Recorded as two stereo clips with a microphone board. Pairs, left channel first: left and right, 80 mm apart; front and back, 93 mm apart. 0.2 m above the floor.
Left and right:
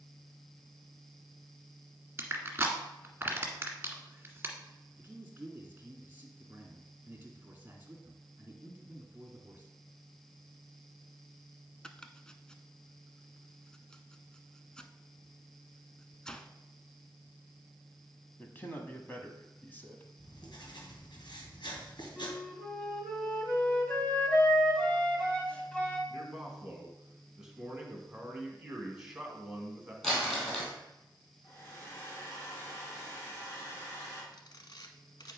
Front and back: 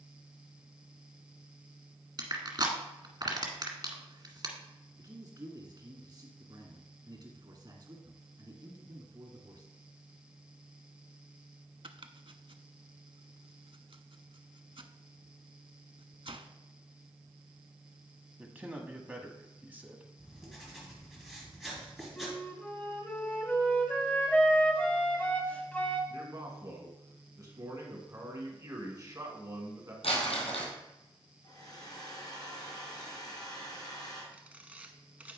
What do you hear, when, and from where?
2.2 s crushing: 150° right, 1.7 m
5.0 s a man speaking: 150° right, 1.7 m
11.8 s chopping: 170° left, 0.5 m
18.4 s a man speaking: 130° left, 1.1 m
20.2 s writing: 90° left, 2.5 m
22.2 s a flute: 50° left, 1.2 m
26.1 s a man speaking: 170° right, 1.6 m
30.0 s crumpling: 5° left, 2.5 m
31.4 s a hair dryer: 35° left, 2.5 m
34.3 s a camera shutter: 110° left, 0.8 m